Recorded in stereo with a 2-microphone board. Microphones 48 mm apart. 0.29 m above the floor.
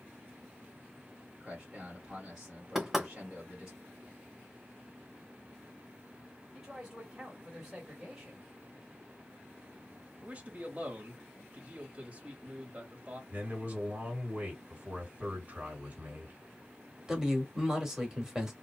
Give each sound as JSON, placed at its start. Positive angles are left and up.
{"t": 1.4, "sound": "a man speaking", "side_deg": -15, "distance_m": 1.4}
{"t": 2.8, "sound": "knocking", "side_deg": 0, "distance_m": 1.2}
{"t": 6.5, "sound": "a man speaking", "side_deg": -10, "distance_m": 1.7}
{"t": 10.2, "sound": "a man speaking", "side_deg": -30, "distance_m": 1.1}
{"t": 13.3, "sound": "a man speaking", "side_deg": -25, "distance_m": 2.0}
{"t": 17.1, "sound": "a man speaking", "side_deg": -10, "distance_m": 1.1}